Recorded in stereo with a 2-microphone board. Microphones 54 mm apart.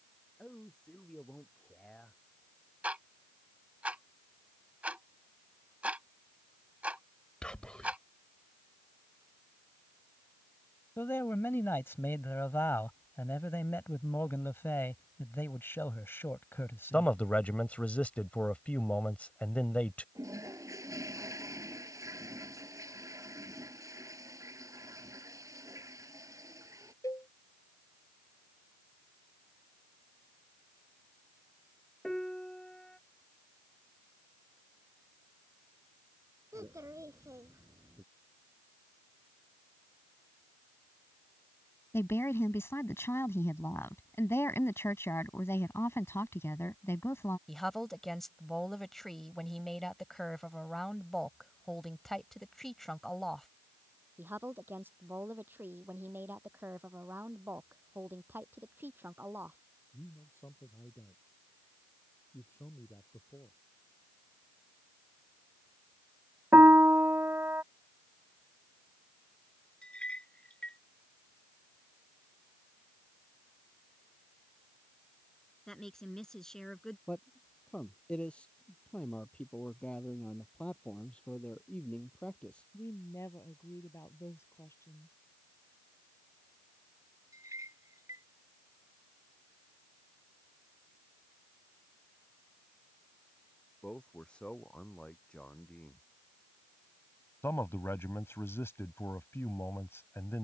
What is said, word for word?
Oh, Sylvia won't care. So there were many knights made their avow, and ever they met with Morgan le Fay, that they would show her short courtesy. Some of the regiments resisted for a few moments, and then they t They buried him beside the child he had loved, and there in the churchyard where they had often talked together, they both longed. He huddled against the bole of a tree when he made out the curve of a round bulk holding tight to the tree trunk aloft. He huddled against the bole of a tree when he made out the curve of a round bulk holding tight to the tree trunk aloft. You know something I don't. You've shown me that before. That makes him miss his share of good. But come, it is time our people were gathering on the platforms for their evening practice. We never agreed about those questions. Both were so unlike John Dean. Some of the regiments resisted for a few moments, and then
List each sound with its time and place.
0.4 s a man speaking: 15° left (ahead or behind); by 2.2 s 20° left (ahead or behind)
2.8 s ticking: 25° right (ahead or behind)
7.4 s whispering: 15° left (ahead or behind)
11.0 s a man speaking: 45° left (ahead or behind)
16.9 s a man speaking: 25° left (ahead or behind)
20.1 s a toilet flushing: 80° right
27.0 s a cowbell: 85° left
32.0 s a piano: 10° left (ahead or behind)
36.5 s a child speaking: 70° right (ahead or behind)
41.9 s a woman speaking: 50° left (ahead or behind)
47.5 s a woman speaking: 5° left (ahead or behind)
54.2 s a woman speaking: 35° right (ahead or behind)
59.9 s a man speaking: 50° left (ahead or behind)
66.5 s a piano: 40° right (ahead or behind)
69.8 s a clink: 20° left (ahead or behind)
75.7 s a woman speaking: 10° left (ahead or behind)
77.1 s a man speaking: 20° left (ahead or behind)
82.7 s a woman speaking: 55° left (ahead or behind)
87.3 s a clink: 75° right (ahead or behind)
93.8 s a man speaking: 20° left (ahead or behind)
97.4 s a man speaking: 50° left (ahead or behind)